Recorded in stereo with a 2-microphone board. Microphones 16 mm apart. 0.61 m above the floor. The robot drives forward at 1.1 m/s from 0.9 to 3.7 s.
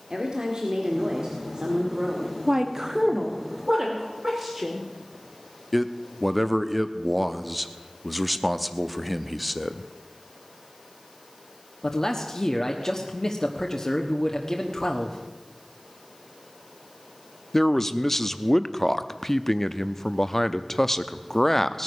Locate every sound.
0.1 s a woman speaking: 55° right (ahead or behind), 1.8 m; by 2.3 s 40° right (ahead or behind), 2.5 m
2.5 s a woman speaking: 30° right (ahead or behind), 1.0 m; by 4.9 s 15° right (ahead or behind), 1.8 m
5.7 s a man speaking: centre (ahead or behind), 0.7 m
11.8 s a man speaking: 30° left (ahead or behind), 1.2 m
17.5 s a man speaking: 25° left (ahead or behind), 0.6 m